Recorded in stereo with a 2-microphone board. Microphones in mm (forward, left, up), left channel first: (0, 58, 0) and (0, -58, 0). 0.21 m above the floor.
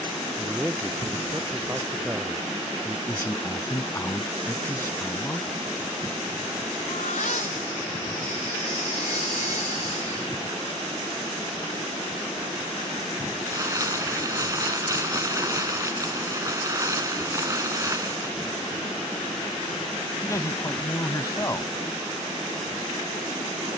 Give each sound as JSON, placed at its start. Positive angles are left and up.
{"t": 0.4, "sound": "a man speaking", "side_deg": -15}
{"t": 3.1, "sound": "a man speaking", "side_deg": 20}
{"t": 6.8, "sound": "a baby crying", "side_deg": 80}
{"t": 13.5, "sound": "crumpling", "side_deg": -30}
{"t": 20.2, "sound": "a man speaking", "side_deg": 25}